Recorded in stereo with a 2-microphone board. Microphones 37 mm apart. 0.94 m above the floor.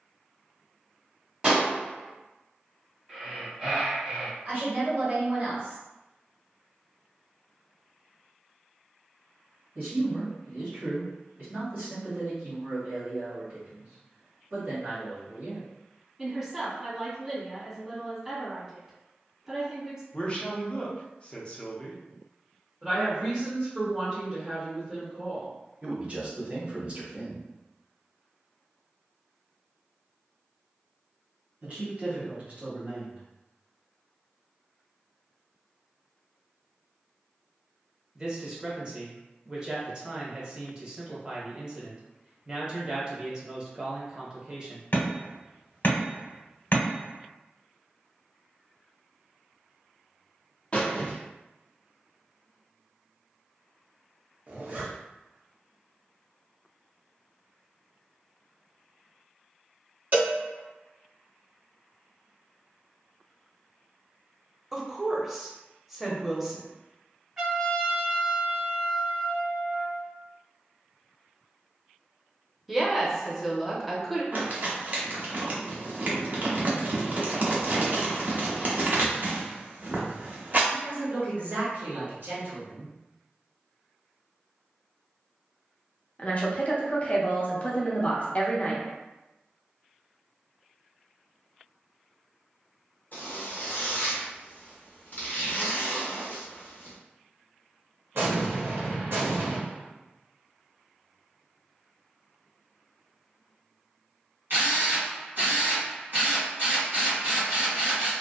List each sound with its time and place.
1.4 s a pop: 30° right (ahead or behind), 1.5 m
3.1 s breathing: 10° right (ahead or behind), 1.6 m
4.5 s a woman speaking: 40° right (ahead or behind), 1.0 m
9.8 s a man speaking: 65° right (ahead or behind), 1.3 m
16.2 s a woman speaking: 20° right (ahead or behind), 1.8 m
20.1 s a man speaking: 25° left (ahead or behind), 0.6 m
22.8 s a woman speaking: 25° right (ahead or behind), 1.5 m
25.8 s a man speaking: 35° right (ahead or behind), 0.8 m
31.6 s a man speaking: 40° right (ahead or behind), 1.1 m
38.1 s a man speaking: 25° right (ahead or behind), 0.9 m
44.9 s hammering: 50° left (ahead or behind), 1.0 m
50.7 s a squeak: 30° left (ahead or behind), 0.7 m
54.5 s a zipper: 35° right (ahead or behind), 0.6 m
60.1 s a cowbell: 55° right (ahead or behind), 1.4 m
64.7 s a woman speaking: 5° right (ahead or behind), 0.6 m
67.4 s a trumpet: 15° right (ahead or behind), 1.9 m
72.7 s a woman speaking: centre (ahead or behind), 0.6 m
74.3 s crumpling: 45° right (ahead or behind), 0.7 m
80.7 s a man speaking: 55° right (ahead or behind), 1.3 m
86.2 s a woman speaking: 35° left (ahead or behind), 0.6 m
93.1 s a zipper: 45° left (ahead or behind), 0.8 m
98.2 s an explosion: 70° right (ahead or behind), 0.8 m
104.5 s a drill: 65° right (ahead or behind), 1.6 m